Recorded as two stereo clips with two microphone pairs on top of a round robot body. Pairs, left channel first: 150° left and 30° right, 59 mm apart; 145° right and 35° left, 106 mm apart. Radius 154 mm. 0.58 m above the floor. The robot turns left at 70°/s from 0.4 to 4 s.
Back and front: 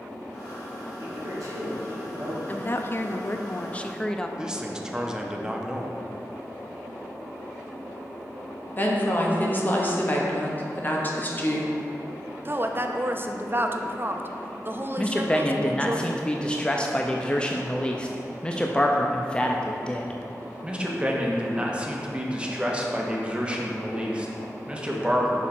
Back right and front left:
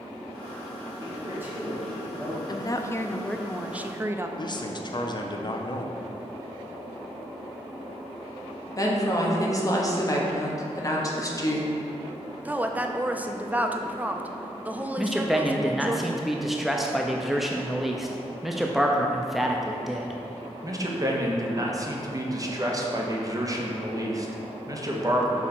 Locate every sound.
1.0 s a man speaking: 5° right, 2.5 m; by 2.4 s 100° right, 2.5 m
2.5 s a woman speaking: 170° right, 0.7 m; by 4.3 s 80° left, 0.7 m
4.4 s a man speaking: 105° right, 0.8 m
8.8 s a woman speaking: 175° left, 1.4 m
12.4 s a woman speaking: 20° right, 0.7 m
15.0 s a man speaking: 110° left, 0.7 m
20.6 s a man speaking: 35° left, 1.4 m